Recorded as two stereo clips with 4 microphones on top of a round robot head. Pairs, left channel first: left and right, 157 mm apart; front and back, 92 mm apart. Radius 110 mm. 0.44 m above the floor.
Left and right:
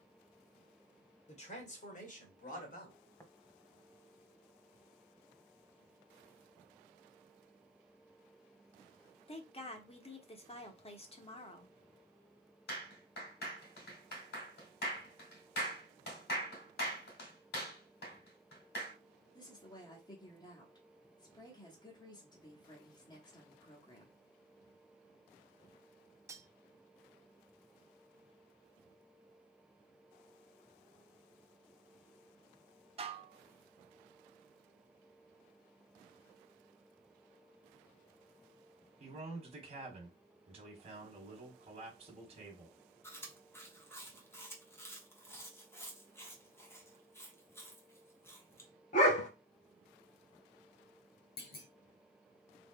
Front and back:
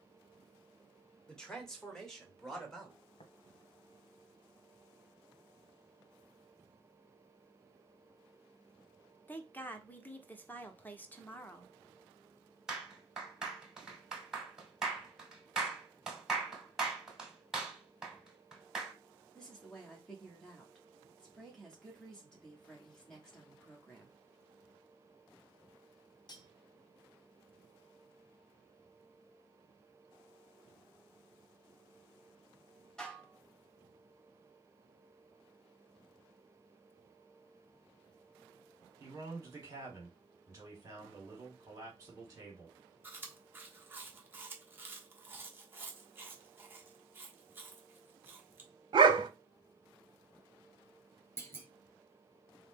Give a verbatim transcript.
The transformation brought about. Thank God we leave this vile place tomorrow. This is the way I figure it out. Sprague has good reason to be afraid he's next on the program. He roamed the cabin until he found a little collapsible table.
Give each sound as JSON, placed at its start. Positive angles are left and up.
{"t": 1.3, "sound": "a man speaking", "azimuth_deg": 80, "distance_m": 1.6}
{"t": 3.2, "sound": "tapping", "azimuth_deg": 15, "distance_m": 0.9}
{"t": 9.3, "sound": "a woman speaking", "azimuth_deg": 65, "distance_m": 1.0}
{"t": 12.7, "sound": "a clap", "azimuth_deg": 95, "distance_m": 2.0}
{"t": 19.4, "sound": "a woman speaking", "azimuth_deg": 75, "distance_m": 1.2}
{"t": 26.3, "sound": "cutlery clinking", "azimuth_deg": -20, "distance_m": 0.5}
{"t": 33.0, "sound": "dishes clattering", "azimuth_deg": -80, "distance_m": 0.6}
{"t": 39.0, "sound": "a man speaking", "azimuth_deg": -125, "distance_m": 1.4}
{"t": 43.0, "sound": "chewing", "azimuth_deg": 145, "distance_m": 1.1}
{"t": 48.9, "sound": "a dog barking", "azimuth_deg": 140, "distance_m": 0.7}
{"t": 51.4, "sound": "a clunk", "azimuth_deg": 65, "distance_m": 1.0}